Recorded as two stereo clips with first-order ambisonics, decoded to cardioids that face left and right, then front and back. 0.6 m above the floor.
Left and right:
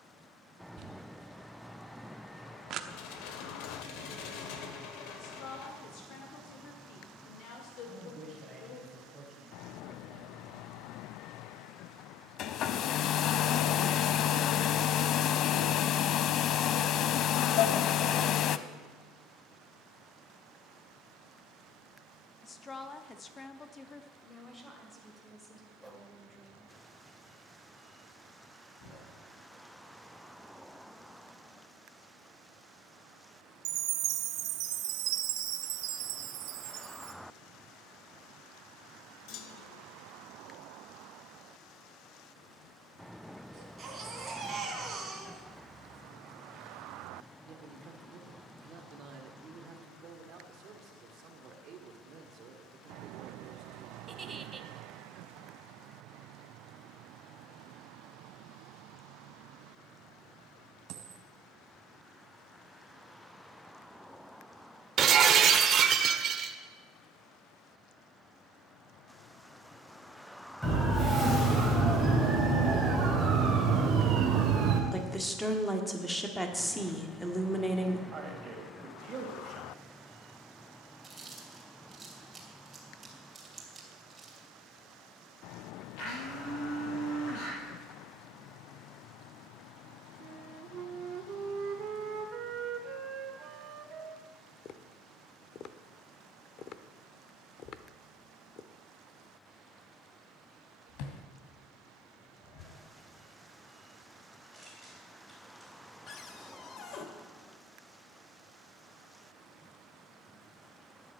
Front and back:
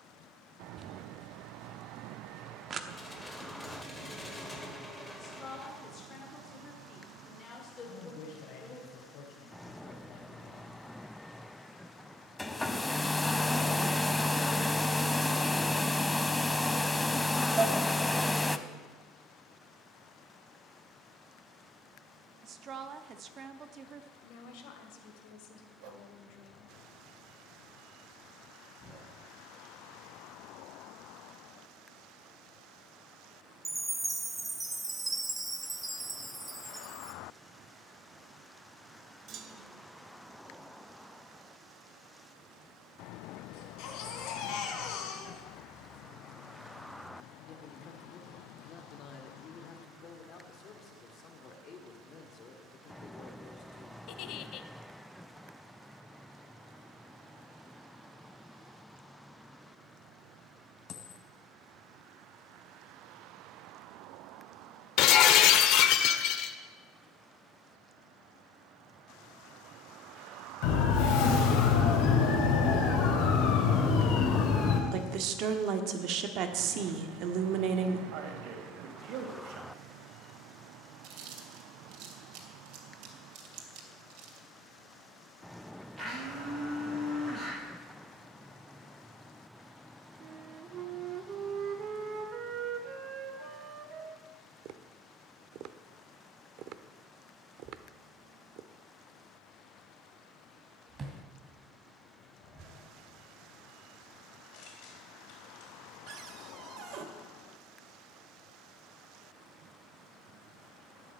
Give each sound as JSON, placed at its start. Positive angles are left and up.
{"t": 0.8, "sound": "crumpling", "azimuth_deg": -125, "distance_m": 0.9}
{"t": 2.9, "sound": "dishes clattering", "azimuth_deg": 85, "distance_m": 1.7}
{"t": 5.2, "sound": "a woman speaking", "azimuth_deg": 65, "distance_m": 1.9}
{"t": 7.8, "sound": "a man speaking", "azimuth_deg": -10, "distance_m": 3.0}
{"t": 12.4, "sound": "a hair dryer", "azimuth_deg": 80, "distance_m": 0.5}
{"t": 17.6, "sound": "dishes clattering", "azimuth_deg": 105, "distance_m": 1.5}
{"t": 22.4, "sound": "a woman speaking", "azimuth_deg": 150, "distance_m": 0.8}
{"t": 24.2, "sound": "a woman speaking", "azimuth_deg": 0, "distance_m": 2.5}
{"t": 25.8, "sound": "a whoosh", "azimuth_deg": 180, "distance_m": 0.8}
{"t": 28.8, "sound": "a door slam", "azimuth_deg": 75, "distance_m": 5.5}
{"t": 33.6, "sound": "a chime", "azimuth_deg": -105, "distance_m": 1.2}
{"t": 39.3, "sound": "a clunk", "azimuth_deg": 125, "distance_m": 0.9}
{"t": 43.5, "sound": "a baby crying", "azimuth_deg": -20, "distance_m": 3.0}
{"t": 47.5, "sound": "a man speaking", "azimuth_deg": -50, "distance_m": 1.9}
{"t": 54.1, "sound": "a giggle", "azimuth_deg": -25, "distance_m": 0.6}
{"t": 60.9, "sound": "a dropped coin", "azimuth_deg": -50, "distance_m": 1.3}
{"t": 65.0, "sound": "breaking glass", "azimuth_deg": -35, "distance_m": 1.0}
{"t": 70.6, "sound": "a siren", "azimuth_deg": 5, "distance_m": 3.0}
{"t": 74.9, "sound": "a woman speaking", "azimuth_deg": 175, "distance_m": 1.4}
{"t": 78.1, "sound": "a man speaking", "azimuth_deg": -150, "distance_m": 2.5}
{"t": 81.0, "sound": "chewing", "azimuth_deg": -170, "distance_m": 2.5}
{"t": 86.0, "sound": "a blender", "azimuth_deg": 95, "distance_m": 8.5}
{"t": 90.2, "sound": "a flute", "azimuth_deg": -130, "distance_m": 1.1}
{"t": 94.7, "sound": "tapping", "azimuth_deg": 145, "distance_m": 0.7}
{"t": 97.7, "sound": "a thud", "azimuth_deg": 110, "distance_m": 2.0}
{"t": 104.5, "sound": "crushing", "azimuth_deg": 5, "distance_m": 4.5}
{"t": 106.1, "sound": "a cupboard door", "azimuth_deg": 140, "distance_m": 1.5}